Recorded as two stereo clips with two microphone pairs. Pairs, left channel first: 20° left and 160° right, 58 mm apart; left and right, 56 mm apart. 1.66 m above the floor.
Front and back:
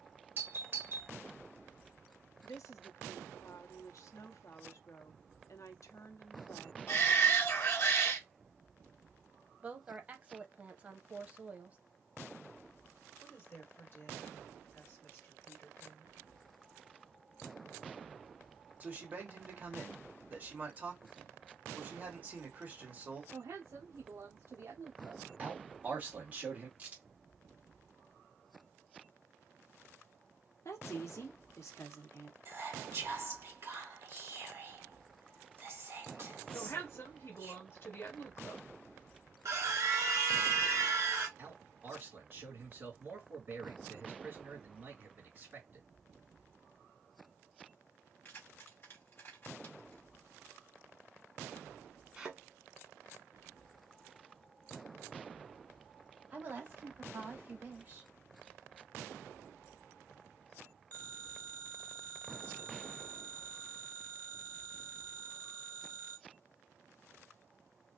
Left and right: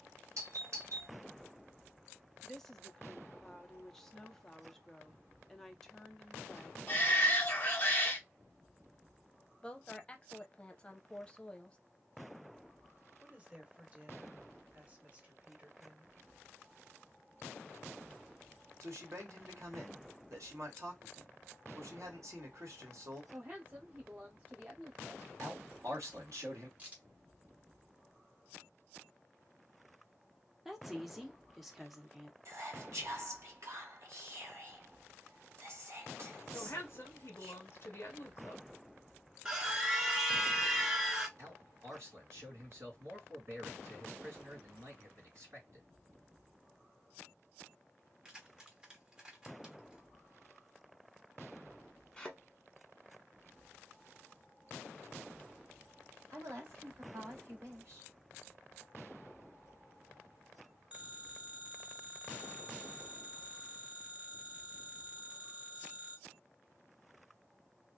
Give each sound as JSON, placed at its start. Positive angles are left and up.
{"t": 0.4, "sound": "a doorbell", "azimuth_deg": -115, "distance_m": 1.9}
{"t": 2.4, "sound": "a woman speaking", "azimuth_deg": 5, "distance_m": 0.7}
{"t": 6.9, "sound": "a shout", "azimuth_deg": 20, "distance_m": 0.9}
{"t": 9.6, "sound": "a woman speaking", "azimuth_deg": 155, "distance_m": 0.7}
{"t": 13.2, "sound": "a woman speaking", "azimuth_deg": -30, "distance_m": 1.5}
{"t": 18.8, "sound": "a man speaking", "azimuth_deg": -105, "distance_m": 1.9}
{"t": 23.3, "sound": "a woman speaking", "azimuth_deg": -145, "distance_m": 0.7}
{"t": 25.4, "sound": "a man speaking", "azimuth_deg": -100, "distance_m": 1.9}
{"t": 26.8, "sound": "a crack", "azimuth_deg": -125, "distance_m": 1.4}
{"t": 30.6, "sound": "a woman speaking", "azimuth_deg": -5, "distance_m": 1.0}
{"t": 32.5, "sound": "whispering", "azimuth_deg": -120, "distance_m": 1.9}
{"t": 36.5, "sound": "a woman speaking", "azimuth_deg": 55, "distance_m": 1.0}
{"t": 39.5, "sound": "a scream", "azimuth_deg": -165, "distance_m": 1.7}
{"t": 41.4, "sound": "a man speaking", "azimuth_deg": -110, "distance_m": 2.5}
{"t": 48.2, "sound": "keys jangling", "azimuth_deg": -20, "distance_m": 1.3}
{"t": 52.2, "sound": "a thud", "azimuth_deg": 150, "distance_m": 1.3}
{"t": 56.3, "sound": "a woman speaking", "azimuth_deg": -115, "distance_m": 2.0}
{"t": 60.9, "sound": "a phone ringing", "azimuth_deg": -30, "distance_m": 1.2}